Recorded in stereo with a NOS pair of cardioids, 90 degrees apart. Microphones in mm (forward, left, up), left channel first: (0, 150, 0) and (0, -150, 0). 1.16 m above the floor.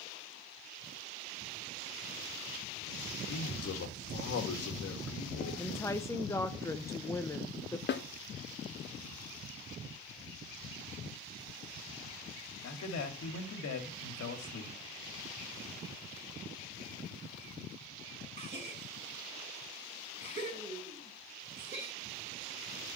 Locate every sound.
3.3 s a man speaking: 50° left, 2 m
5.6 s a woman speaking: 10° left, 0.7 m
7.9 s a snare drum: 40° left, 0.8 m
12.6 s a man speaking: 55° left, 2 m
18.4 s a gasp: 35° right, 3.5 m